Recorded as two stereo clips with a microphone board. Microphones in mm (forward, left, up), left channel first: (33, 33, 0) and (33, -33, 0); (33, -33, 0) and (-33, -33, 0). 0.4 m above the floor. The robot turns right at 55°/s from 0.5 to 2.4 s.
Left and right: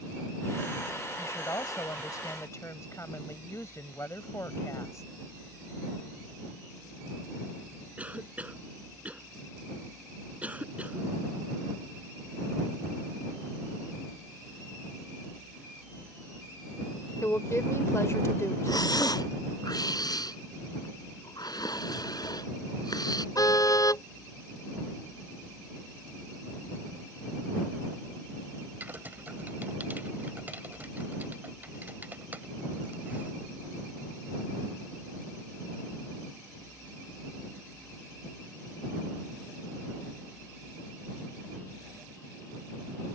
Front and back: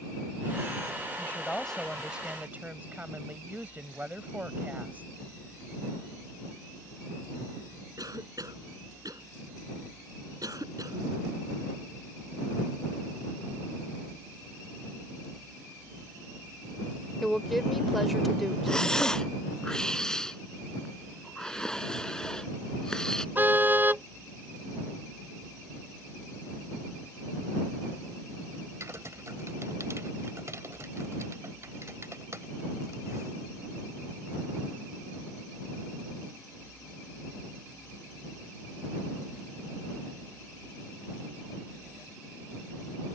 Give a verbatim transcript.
You should also understand the terms commonly used in weather forecasts. It will give me pleasure to do it.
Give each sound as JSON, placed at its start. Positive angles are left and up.
{"t": 1.2, "sound": "a woman speaking", "azimuth_deg": 55}
{"t": 8.0, "sound": "a cough", "azimuth_deg": -160}
{"t": 17.2, "sound": "a woman speaking", "azimuth_deg": 90}
{"t": 18.7, "sound": "breathing", "azimuth_deg": 80}
{"t": 23.4, "sound": "a car horn", "azimuth_deg": 120}
{"t": 28.8, "sound": "typing on a keyboard", "azimuth_deg": -145}